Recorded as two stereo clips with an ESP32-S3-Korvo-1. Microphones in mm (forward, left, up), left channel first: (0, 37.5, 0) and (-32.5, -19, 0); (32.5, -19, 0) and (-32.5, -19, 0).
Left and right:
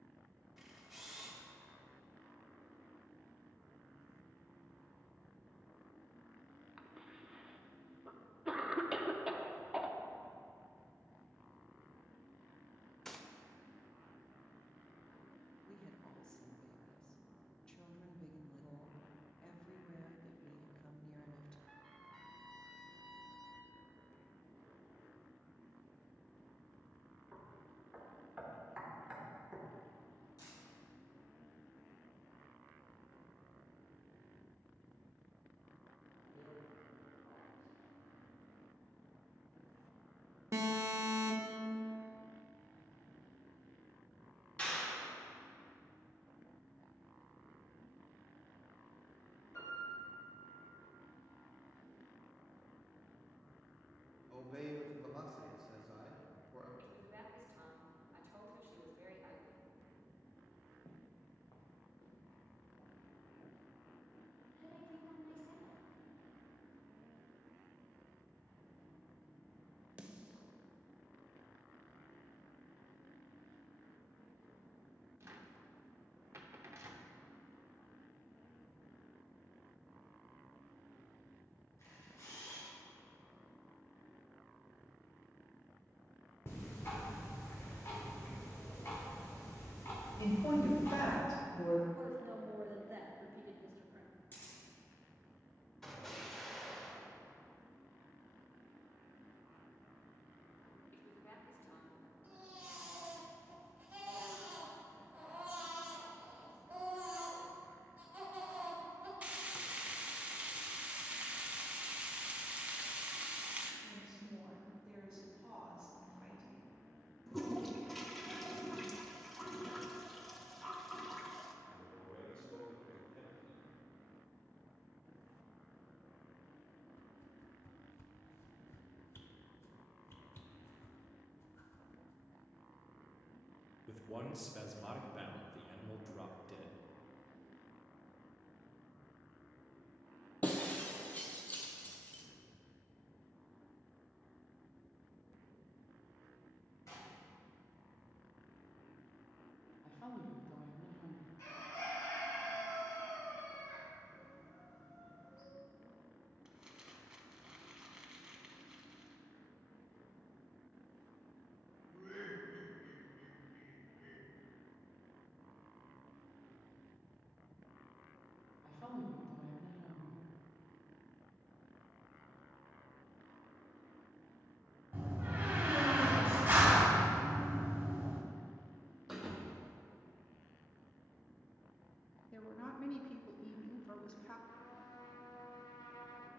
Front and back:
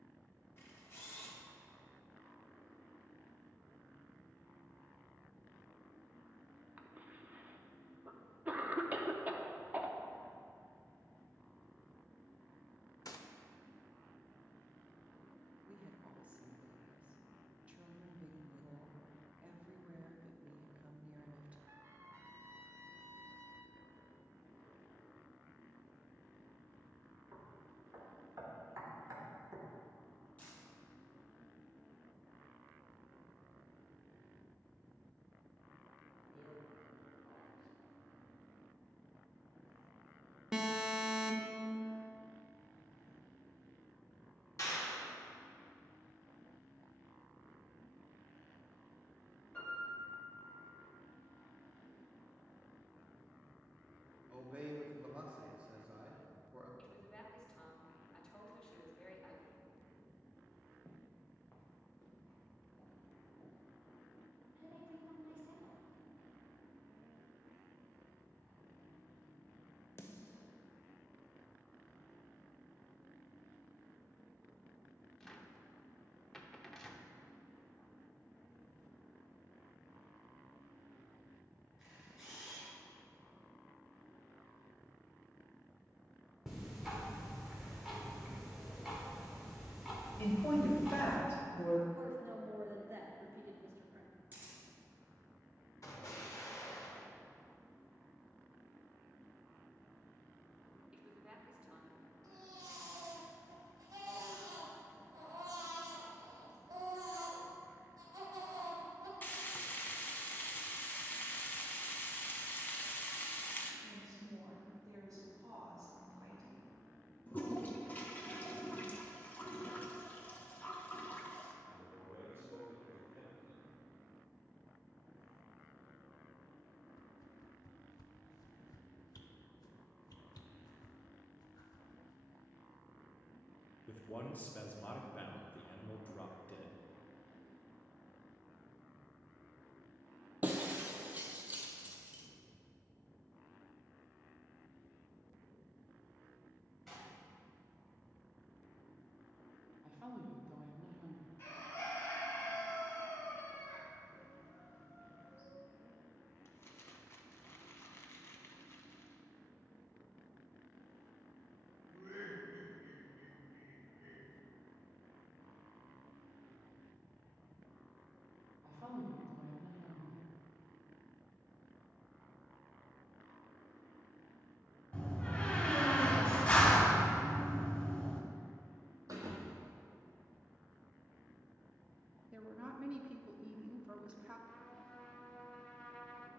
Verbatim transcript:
We had all seen babies, children big and little, everywhere that we had come near enough to. Obey with velocity, says I, for a... It was about this time I told her she was very ugly. Could I bring one myself? In point of fact, Lord... Worth no more than that, repeated Mister Crane. It was about this time. Once more, there is a pause in fighting. And the boy spoke contentedly. With one spasmodic bound, the animal dropped dead. I fell over dying on the phone. I fell over dying on the phone. There were not many people eating, for it was past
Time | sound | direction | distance
0.6 | a camera shutter | 35° right | 1.3 m
6.8 | a cough | 170° left | 0.6 m
13.1 | a gunshot | 25° right | 0.5 m
15.6 | a woman speaking | 130° left | 0.6 m
21.7 | a trumpet | 140° left | 1.0 m
27.3 | knocking | 170° left | 1.3 m
30.4 | a dropped coin | 65° left | 2.5 m
36.3 | a man speaking | 90° left | 2.5 m
40.5 | an alarm | 100° right | 0.8 m
44.6 | a clap | 5° right | 1.5 m
49.5 | a piano | 65° left | 2.5 m
54.3 | a man speaking | 170° left | 0.9 m
56.8 | a woman speaking | 75° right | 1.6 m
60.9 | footsteps | 65° left | 1.6 m
64.5 | a woman speaking | 120° left | 2 m
70.0 | a snare drum | 50° right | 0.6 m
75.2 | a cupboard door | 85° right | 0.7 m
81.8 | a camera shutter | 100° left | 2.5 m
86.5 | ticking | 95° left | 1.6 m
90.2 | a woman speaking | 50° left | 2 m
91.9 | a woman speaking | 150° right | 1.1 m
94.3 | a camera shutter | 120° left | 2.5 m
95.8 | an explosion | 25° right | 1.2 m
100.9 | a woman speaking | 110° left | 1.2 m
102.2 | a baby crying | 175° left | 2.0 m
109.2 | frying | 55° right | 0.8 m
113.8 | a woman speaking | 160° left | 2.5 m
117.3 | a toilet flushing | 25° right | 0.8 m
121.7 | a man speaking | 130° left | 3 m
127.0 | a whoosh | 15° left | 0.7 m
133.9 | a man speaking | 35° right | 0.8 m
140.4 | breaking glass | 120° left | 1.0 m
146.9 | knocking | 90° left | 2.5 m
149.8 | a woman speaking | 115° left | 0.8 m
151.4 | a bird | 45° left | 1.7 m
156.4 | crumpling | 45° right | 0.8 m
161.9 | laughter | 130° left | 2.5 m
168.6 | a woman speaking | 140° left | 2.5 m
174.9 | a door slam | 65° right | 2.0 m
179.1 | a thud | 155° left | 2 m
182.3 | a woman speaking | 120° left | 0.7 m
184.5 | a trumpet | 75° left | 0.6 m